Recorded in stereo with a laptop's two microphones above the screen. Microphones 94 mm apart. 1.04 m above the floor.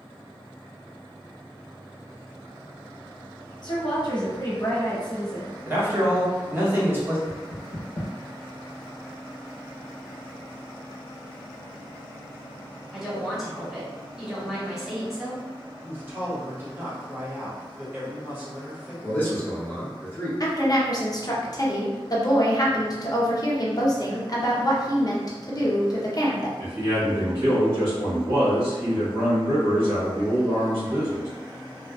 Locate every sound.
3.6 s a woman speaking: 45° left (ahead or behind), 0.9 m
5.7 s a man speaking: 25° right (ahead or behind), 1.3 m
7.3 s knocking: 70° left (ahead or behind), 0.7 m
12.9 s a woman speaking: 5° right (ahead or behind), 1.4 m
15.8 s a man speaking: 25° right (ahead or behind), 1.2 m
19.0 s a man speaking: 20° left (ahead or behind), 0.8 m
20.4 s a woman speaking: 40° left (ahead or behind), 0.7 m
26.6 s a man speaking: 60° right (ahead or behind), 1.2 m